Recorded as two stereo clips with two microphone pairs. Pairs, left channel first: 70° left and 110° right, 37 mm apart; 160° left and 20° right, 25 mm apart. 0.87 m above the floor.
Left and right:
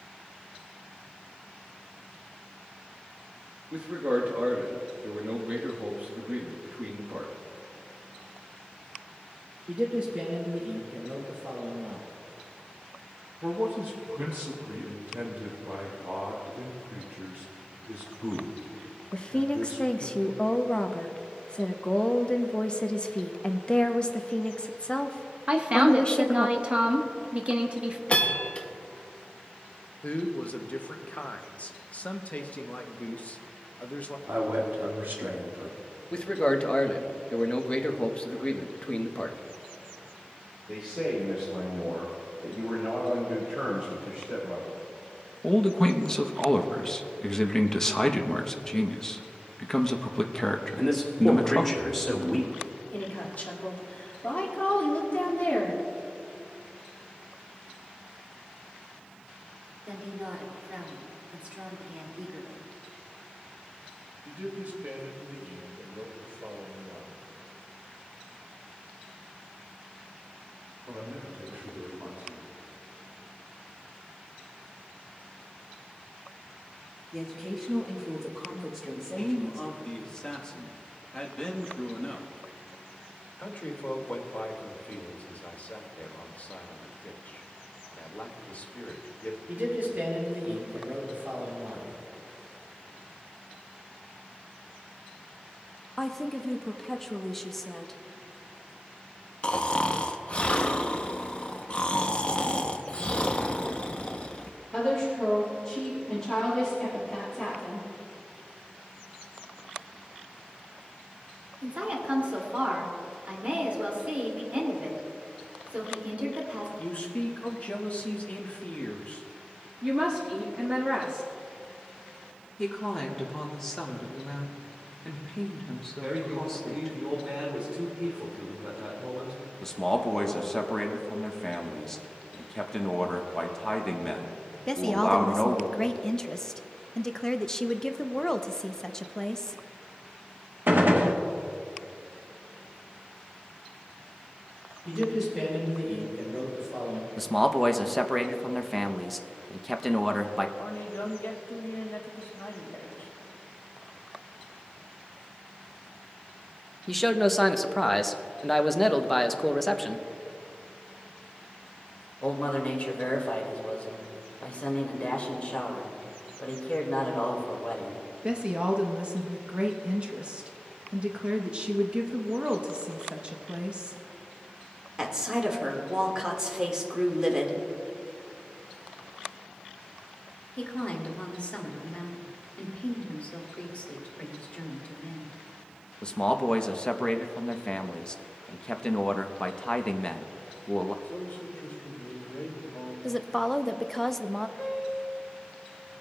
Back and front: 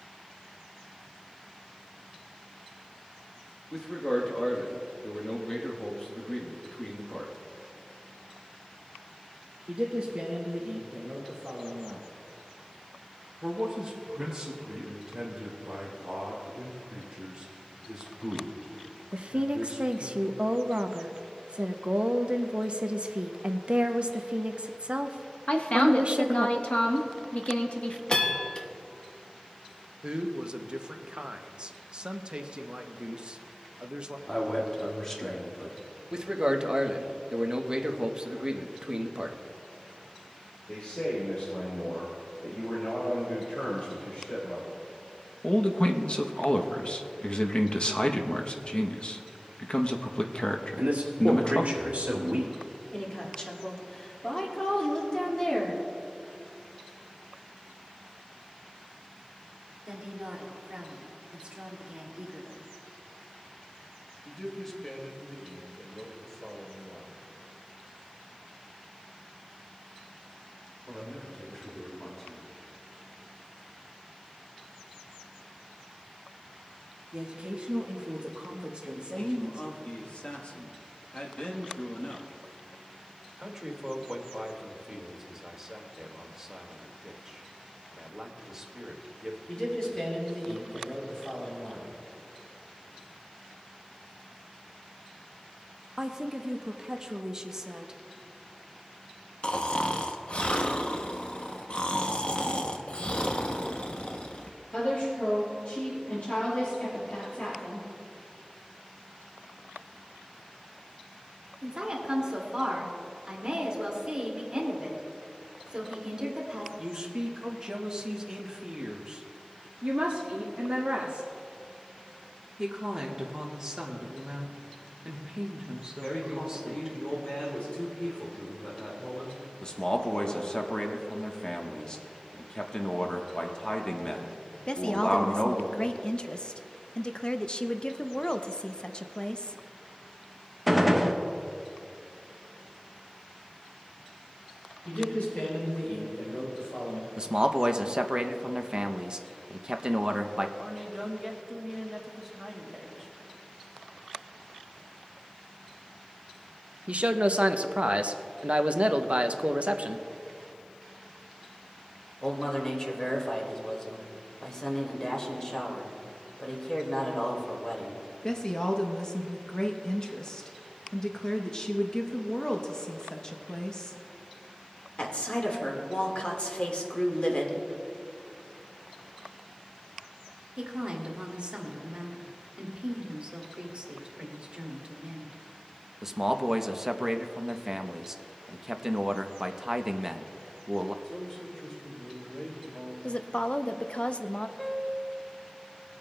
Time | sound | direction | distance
3.7 | a man speaking | 145° right | 1.1 m
9.7 | a man speaking | 65° right | 2.5 m
13.4 | a man speaking | 90° right | 2.5 m
19.1 | a woman speaking | 20° left | 0.5 m
25.5 | a woman speaking | 170° right | 1.1 m
28.1 | a bell | 120° left | 1.1 m
30.0 | a man speaking | 35° left | 0.6 m
34.3 | a man speaking | 125° right | 1.6 m
36.1 | a man speaking | 30° left | 0.8 m
40.7 | a man speaking | 170° right | 3.5 m
45.4 | a man speaking | 140° left | 0.7 m
50.8 | a man speaking | 30° right | 2 m
52.9 | a woman speaking | 110° left | 2 m
59.9 | a woman speaking | 65° right | 2 m
64.2 | a man speaking | 130° right | 1.7 m
70.9 | a man speaking | 125° right | 2 m
77.1 | a woman speaking | 25° right | 0.9 m
78.9 | a man speaking | 135° left | 1.2 m
83.4 | a man speaking | 55° left | 1.5 m
89.5 | a man speaking | 145° right | 3 m
96.0 | a woman speaking | 5° left | 0.6 m
99.4 | snoring | 125° left | 0.7 m
104.7 | a woman speaking | 150° left | 4 m
111.6 | a woman speaking | 70° right | 2 m
116.8 | a man speaking | 40° left | 0.9 m
119.8 | a woman speaking | 55° right | 1.4 m
122.6 | a woman speaking | 5° left | 0.9 m
126.0 | a man speaking | 175° right | 3 m
129.6 | a man speaking | 140° left | 1.0 m
134.7 | a woman speaking | 135° left | 0.5 m
140.7 | a gunshot | 110° right | 0.9 m
144.8 | a man speaking | 165° left | 4 m
147.2 | a man speaking | 15° right | 0.5 m
150.6 | a woman speaking | 75° left | 1.0 m
156.9 | a man speaking | 15° right | 0.6 m
162.2 | a man speaking | 110° left | 1.6 m
168.2 | a woman speaking | 155° right | 0.7 m
175.0 | a woman speaking | straight behind | 1.4 m
180.6 | a woman speaking | 25° left | 1.6 m
186.0 | a man speaking | 50° left | 0.6 m
191.0 | a man speaking | 115° left | 4 m
193.0 | a woman speaking | 150° left | 0.5 m
194.6 | a piano | 105° left | 3.5 m